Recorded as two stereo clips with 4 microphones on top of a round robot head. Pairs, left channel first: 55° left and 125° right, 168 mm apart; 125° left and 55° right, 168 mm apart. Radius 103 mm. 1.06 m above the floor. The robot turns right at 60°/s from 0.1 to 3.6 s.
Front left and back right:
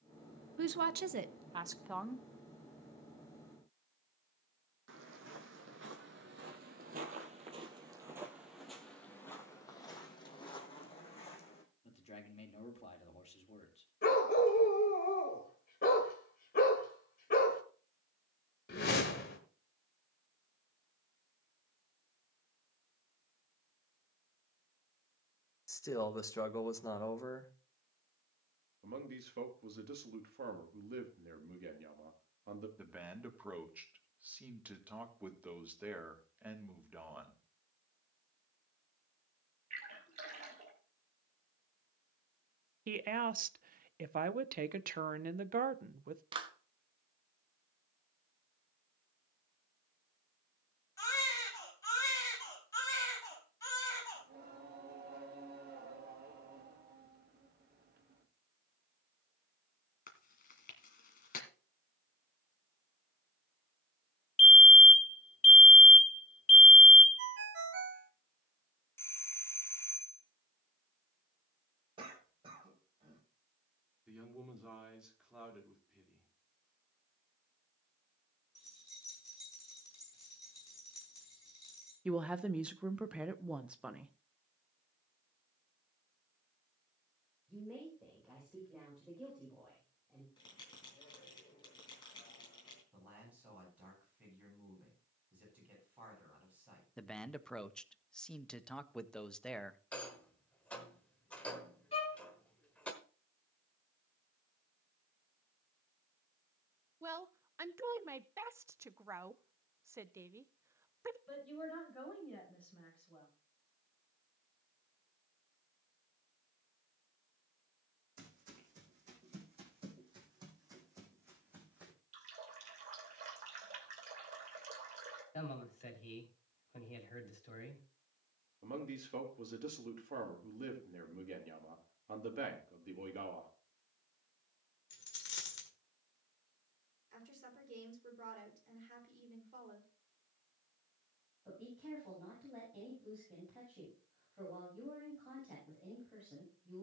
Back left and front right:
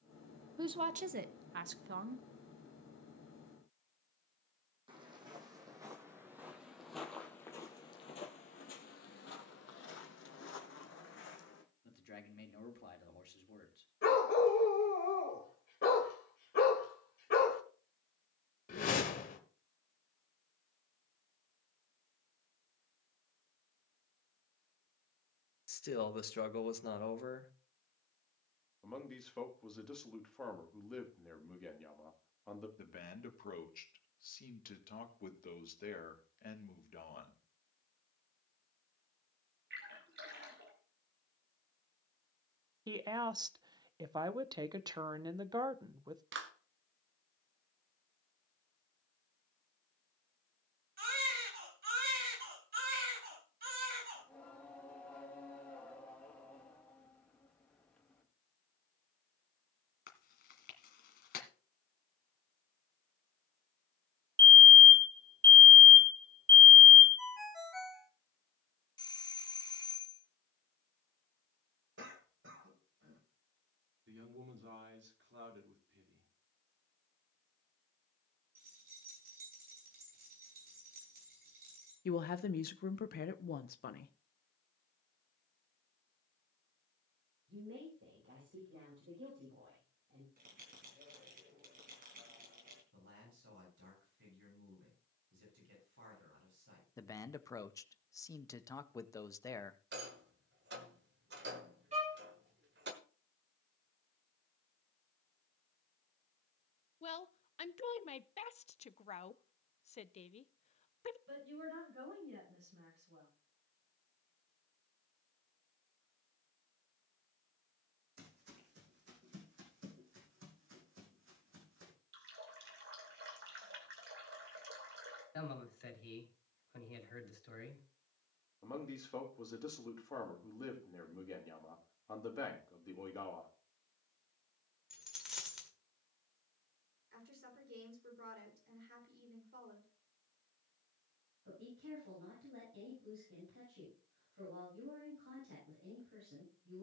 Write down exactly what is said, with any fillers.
Whose watch is it? asked Tong. But the dragon made no reply to the horse's words. Still, the struggle was not over. Among these folk was a dissolute farmer who lived near Muganyama. On the, the band approached, seemed to talk with those there, and moved on. He asked if I would take a turn in the garden with... The young woman's eyes clouded with pity. You will have the music room prepared at once, Bunny. You may think I speak now to the guilty boy, and... The lad saw a dark figure moving, as if to get farther out of sight. The band approached, seemed to talk with those there. Well, I'm doing my best to grow, said Davy. But, but you are not going yet, Miss Maxwell. Gentlemen, said he, when he had heard the story. Among these folk was a dissolute farmer who lived near Muganyama, on the bank of the Oigawa. After supper, games were brought out, and a happy evening followed. But be careful not to let any blueskin touch you, for while you are in contact with any person, you will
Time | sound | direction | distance
0.6 | a woman speaking | 120° right | 0.7 m
4.9 | footsteps | 115° right | 2 m
11.8 | a man speaking | 105° left | 2.5 m
14.0 | a dog barking | 90° left | 1.7 m
18.7 | a whoosh | 85° left | 1.4 m
25.7 | a man speaking | 125° left | 1.1 m
28.8 | a man speaking | 145° right | 1.9 m
32.8 | a man speaking | 155° left | 1.8 m
39.7 | a splash | 75° right | 5 m
42.9 | a woman speaking | 115° right | 0.6 m
46.3 | a clap | 65° right | 1.1 m
51.0 | a baby crying | 20° right | 4.5 m
54.2 | singing | 150° right | 2.5 m
60.1 | chewing | 90° left | 1.7 m
64.4 | a fire alarm | 5° left | 2.5 m
67.2 | a ringtone | 140° right | 0.9 m
69.0 | a doorbell | 110° left | 1.0 m
72.0 | a cough | 65° right | 5 m
74.1 | a man speaking | 40° right | 3 m
78.5 | keys jangling | 20° right | 6 m
82.0 | a woman speaking | 150° left | 0.6 m
87.5 | a woman speaking | 40° right | 5 m
90.4 | a bell | 10° right | 3.5 m
92.9 | a man speaking | 45° right | 8 m
97.0 | a man speaking | 130° left | 0.8 m
99.9 | a rattle | 30° right | 1.2 m
101.9 | a violin | 5° right | 3.5 m
107.0 | a woman speaking | 165° left | 0.6 m
111.3 | a woman speaking | 30° right | 6 m
118.2 | footsteps | 85° right | 4 m
122.1 | a running tap | 75° right | 2.5 m
125.3 | a man speaking | 100° left | 3 m
128.6 | a man speaking | 165° right | 2.5 m
134.9 | a dropped coin | 35° left | 1.9 m
137.1 | a woman speaking | 80° right | 4 m
141.4 | a woman speaking | 45° right | 8 m